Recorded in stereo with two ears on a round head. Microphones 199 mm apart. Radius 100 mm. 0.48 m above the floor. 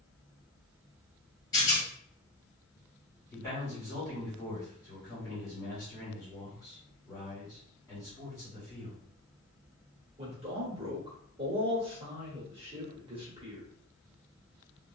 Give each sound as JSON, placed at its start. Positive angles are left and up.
{"t": 1.5, "sound": "a rattle", "side_deg": 20, "distance_m": 1.7}
{"t": 3.3, "sound": "a man speaking", "side_deg": 15, "distance_m": 1.7}
{"t": 10.2, "sound": "a man speaking", "side_deg": -25, "distance_m": 1.2}